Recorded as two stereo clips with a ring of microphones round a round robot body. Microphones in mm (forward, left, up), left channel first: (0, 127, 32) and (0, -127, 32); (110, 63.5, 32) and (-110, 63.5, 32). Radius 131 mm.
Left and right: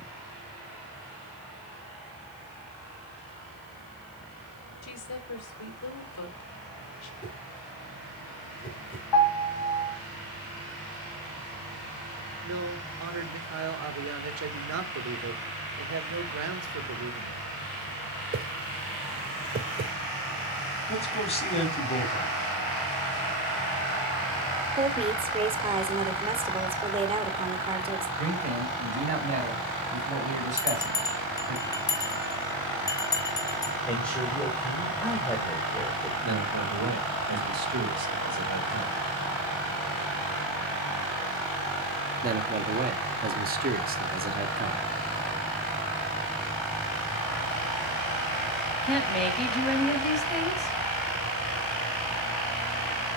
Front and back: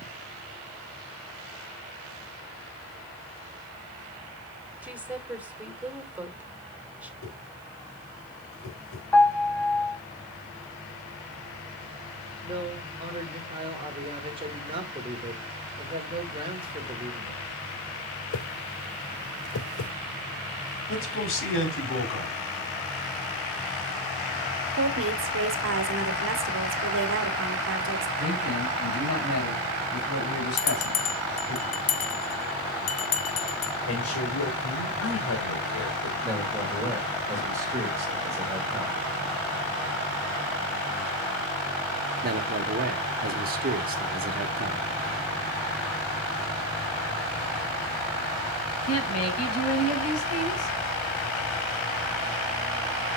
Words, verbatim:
She said her sweet little foot. No, honored Mikhail Averyanovich, I do not believe it. I have no grounds for believing it. Let's go see Auntie Volga. Cold meats, raised pies, and other comestibles were laid out upon the carpets. Drink in and do not matter with what we are discussing. And sure you are coming? I have no care, but no one aware, as mysteriously as it might come. Then it went away, as mysteriously as it had come. Can't Maggie do any of these things?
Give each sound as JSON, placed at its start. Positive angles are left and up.
{"t": 4.8, "sound": "a woman speaking", "azimuth_deg": 100, "distance_m": 2.5}
{"t": 7.2, "sound": "a whoosh", "azimuth_deg": 20, "distance_m": 4.0}
{"t": 9.1, "sound": "a piano", "azimuth_deg": 80, "distance_m": 1.8}
{"t": 12.4, "sound": "a man speaking", "azimuth_deg": -110, "distance_m": 1.6}
{"t": 18.3, "sound": "a whoosh", "azimuth_deg": -35, "distance_m": 0.7}
{"t": 20.9, "sound": "a man speaking", "azimuth_deg": 25, "distance_m": 3.5}
{"t": 24.7, "sound": "a woman speaking", "azimuth_deg": -155, "distance_m": 1.5}
{"t": 28.2, "sound": "a man speaking", "azimuth_deg": -30, "distance_m": 5.0}
{"t": 30.6, "sound": "a bell", "azimuth_deg": 15, "distance_m": 1.2}
{"t": 33.9, "sound": "a man speaking", "azimuth_deg": 5, "distance_m": 1.9}
{"t": 36.2, "sound": "a man speaking", "azimuth_deg": -100, "distance_m": 2.5}
{"t": 42.2, "sound": "a man speaking", "azimuth_deg": -135, "distance_m": 1.5}
{"t": 48.8, "sound": "a woman speaking", "azimuth_deg": 0, "distance_m": 3.5}